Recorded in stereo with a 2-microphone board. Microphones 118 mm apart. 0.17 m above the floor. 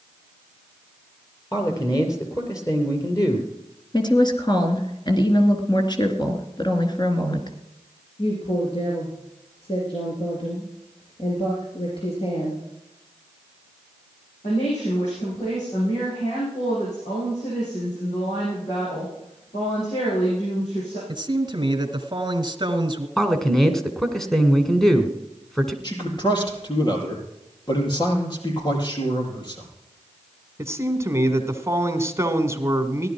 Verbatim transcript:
Polycanade's the quickest thing we can do. Mitty was calm and even looked more cheerful, but only for a moment. You poor devil, said John Thornton, and Buck licked his hand. A nation which can place a mere handful of its own citizens in the line of battle voluntarily dooms herself. It seemed to me that the falling stones... Polycanade's the quickest thing we can do. For t- she could trust to another, but in silence be quite sure of herself. It seemed to me that the falling stones were meat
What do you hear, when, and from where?
1.5 s a man speaking: 30° left (ahead or behind), 3.5 m
3.9 s a woman speaking: 40° left (ahead or behind), 2 m
8.2 s a woman speaking: 55° left (ahead or behind), 4 m
14.4 s a woman speaking: 80° left, 9 m
21.1 s a man speaking: 40° right (ahead or behind), 1.7 m
23.2 s a man speaking: 5° left (ahead or behind), 1.6 m
25.8 s a man speaking: 40° left (ahead or behind), 4 m
30.6 s a man speaking: 25° right (ahead or behind), 1.5 m